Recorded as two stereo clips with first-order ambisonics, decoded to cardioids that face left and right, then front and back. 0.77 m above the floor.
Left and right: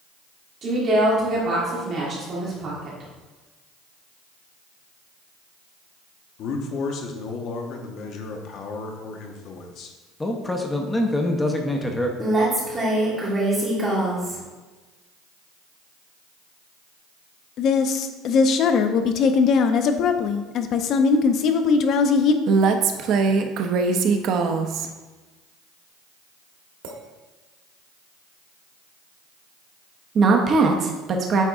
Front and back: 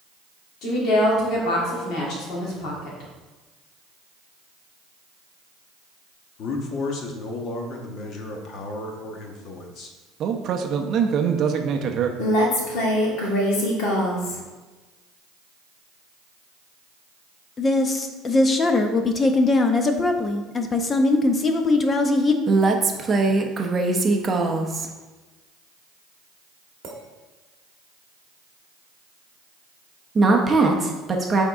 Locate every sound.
0.6 s a woman speaking: 35° right, 1.9 m
6.4 s a man speaking: 50° left, 0.9 m
10.2 s a man speaking: 165° left, 0.6 m
12.2 s a woman speaking: 15° right, 2 m
17.6 s a woman speaking: 65° left, 0.5 m
22.5 s a woman speaking: 110° right, 0.6 m
26.8 s a clink: 115° right, 1.2 m
30.1 s a woman speaking: 115° right, 0.6 m